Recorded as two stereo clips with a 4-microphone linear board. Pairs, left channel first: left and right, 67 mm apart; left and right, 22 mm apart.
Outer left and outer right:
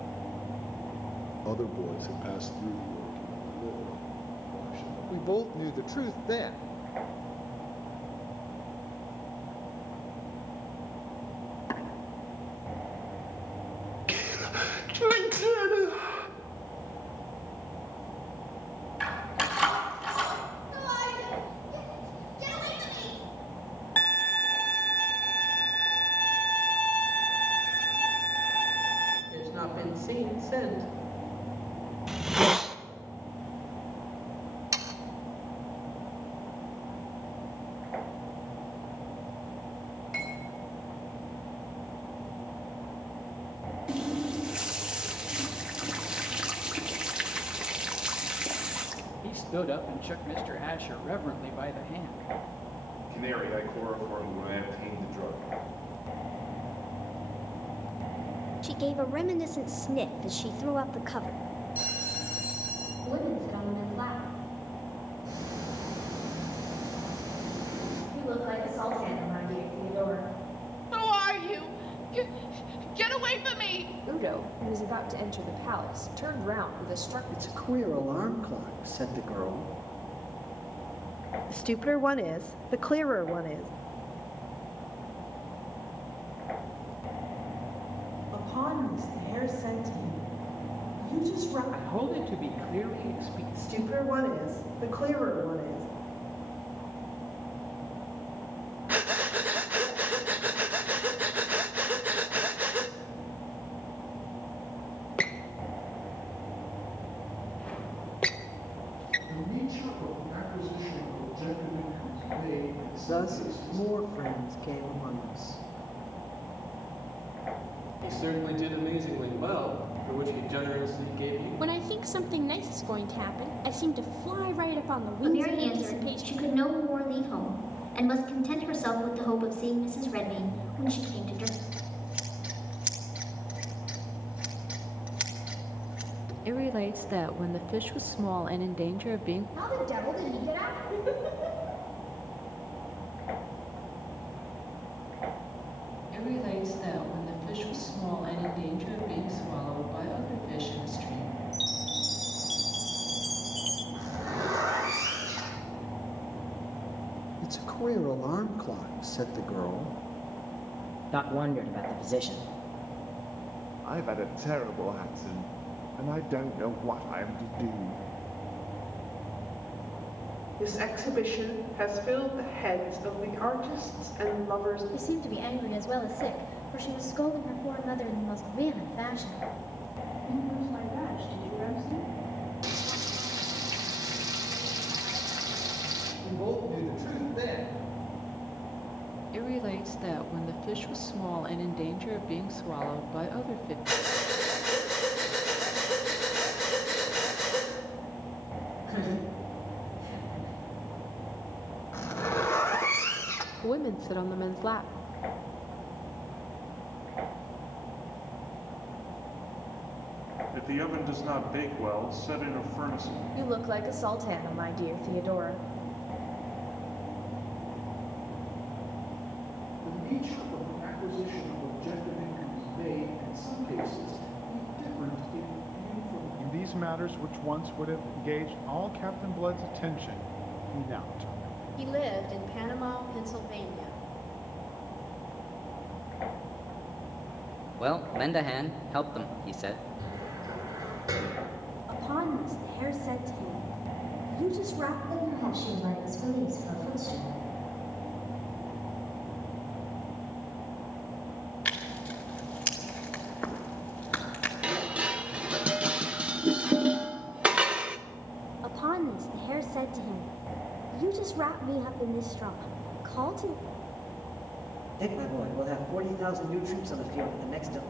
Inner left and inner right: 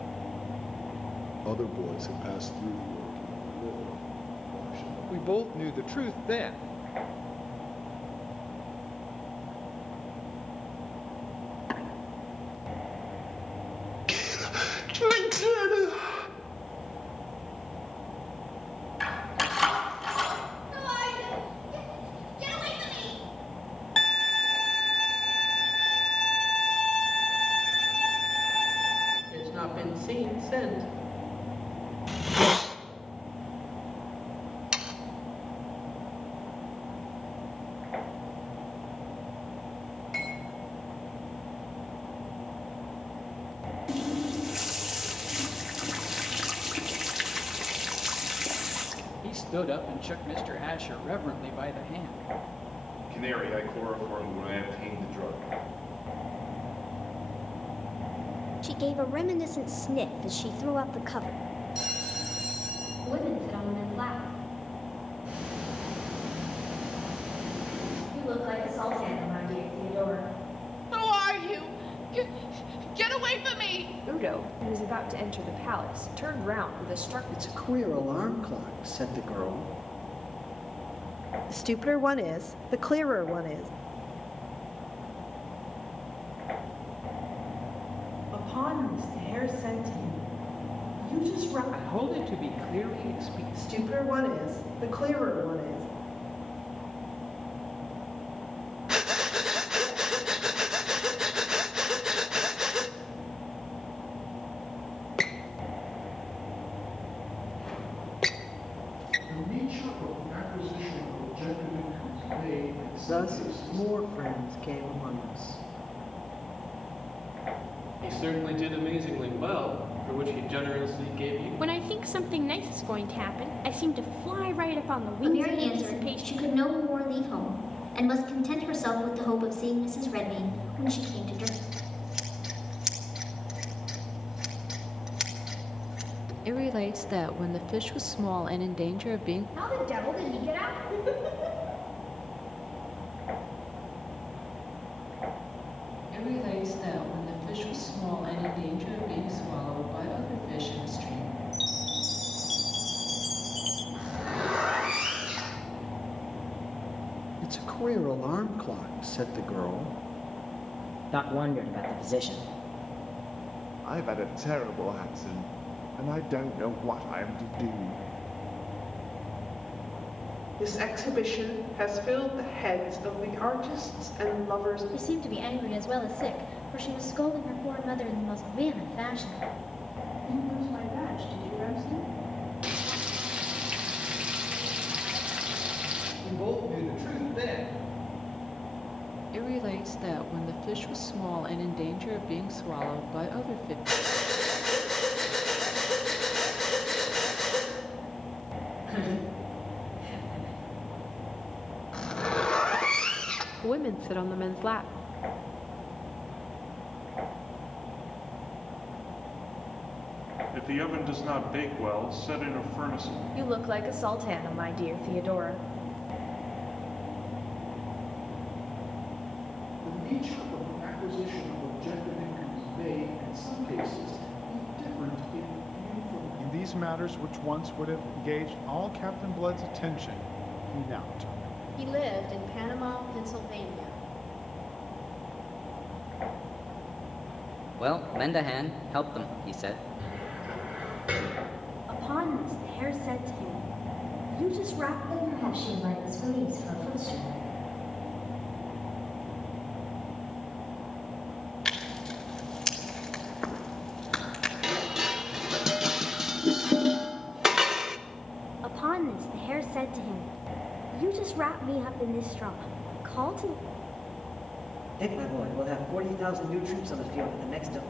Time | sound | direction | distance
1.4 | a man speaking | 55° left (ahead or behind) | 0.9 m
5.1 | a woman speaking | 70° left (ahead or behind) | 0.6 m
11.7 | tapping | 55° left (ahead or behind) | 2.5 m
14.1 | a sneeze | 25° right (ahead or behind) | 1.0 m
19.0 | keys jangling | 10° right (ahead or behind) | 8.5 m
20.7 | a shout | 70° right (ahead or behind) | 6 m
24.0 | a violin | 25° left (ahead or behind) | 1.3 m
29.3 | a woman speaking | 45° right (ahead or behind) | 4.5 m
32.1 | a hiss | 5° right (ahead or behind) | 0.6 m
34.7 | sawing | 50° right (ahead or behind) | 0.8 m
40.1 | cutlery clinking | centre (ahead or behind) | 5.5 m
43.9 | a running tap | 15° right (ahead or behind) | 1.2 m
49.2 | a man speaking | 25° left (ahead or behind) | 1.3 m
53.1 | a man speaking | 55° right (ahead or behind) | 3.5 m
58.6 | a woman speaking | 5° right (ahead or behind) | 0.7 m
61.8 | a bell | 30° right (ahead or behind) | 5 m
63.0 | a woman speaking | 75° right (ahead or behind) | 8 m
65.2 | ticking | 80° right | 7.5 m
68.1 | a woman speaking | 35° right (ahead or behind) | 6 m
70.9 | a shout | 15° left (ahead or behind) | 1.3 m
74.1 | a woman speaking | 75° right (ahead or behind) | 1.4 m
77.3 | a man speaking | 35° right (ahead or behind) | 2.5 m
81.5 | a woman speaking | 15° left (ahead or behind) | 0.5 m
88.3 | a woman speaking | 75° right (ahead or behind) | 5.5 m
91.7 | a man speaking | 25° right (ahead or behind) | 1.9 m
93.5 | a woman speaking | 35° right (ahead or behind) | 5 m
98.9 | breathing | 25° right (ahead or behind) | 0.7 m
105.2 | a squeak | 15° left (ahead or behind) | 0.6 m
109.3 | a man speaking | 85° right | 7 m
113.1 | a woman speaking | 65° left (ahead or behind) | 1.8 m
118.0 | a man speaking | 70° right (ahead or behind) | 4.5 m
121.6 | a woman speaking | 70° right (ahead or behind) | 0.8 m
125.2 | a woman speaking | 15° left (ahead or behind) | 5 m
130.5 | scissors | 25° right (ahead or behind) | 2.5 m
136.4 | a woman speaking | 30° right (ahead or behind) | 0.7 m
139.6 | a woman speaking | 75° right (ahead or behind) | 3 m
140.9 | a giggle | 20° right (ahead or behind) | 7 m
146.1 | a woman speaking | 5° left (ahead or behind) | 8 m
151.5 | a chime | 5° right (ahead or behind) | 1.1 m
153.9 | a zipper | 60° right (ahead or behind) | 5.5 m
157.4 | a man speaking | 65° left (ahead or behind) | 1.1 m
161.1 | a man speaking | 15° right (ahead or behind) | 0.9 m
163.8 | a man speaking | 30° right (ahead or behind) | 0.6 m
170.6 | a woman speaking | 25° right (ahead or behind) | 4 m
174.9 | a woman speaking | 40° left (ahead or behind) | 1.3 m
180.3 | a woman speaking | 25° right (ahead or behind) | 10 m
182.6 | frying | 65° right (ahead or behind) | 1.6 m
186.2 | a woman speaking | 75° right (ahead or behind) | 7 m
189.3 | a woman speaking | 15° left (ahead or behind) | 1.0 m
193.8 | breathing | 5° right (ahead or behind) | 4.5 m
198.9 | laughter | 70° right (ahead or behind) | 10 m
201.9 | a zipper | 40° left (ahead or behind) | 1.4 m
203.6 | a woman speaking | 75° left (ahead or behind) | 0.7 m
210.5 | a man speaking | 55° right (ahead or behind) | 2.5 m
213.3 | a woman speaking | 65° right (ahead or behind) | 1.5 m
219.8 | a man speaking | 30° right (ahead or behind) | 3.5 m
226.4 | a man speaking | 25° right (ahead or behind) | 0.8 m
231.8 | a woman speaking | 5° left (ahead or behind) | 2.5 m
237.8 | a man speaking | 5° right (ahead or behind) | 1.3 m
240.0 | a cupboard door | 70° right (ahead or behind) | 9 m
241.9 | a woman speaking | 85° right | 3 m
245.1 | a woman speaking | 75° right (ahead or behind) | 8 m
251.7 | tearing paper | 20° left (ahead or behind) | 2.5 m
254.6 | dishes clattering | 20° right (ahead or behind) | 0.8 m
258.6 | a woman speaking | 80° right | 1.0 m
265.0 | a man speaking | 55° right (ahead or behind) | 2 m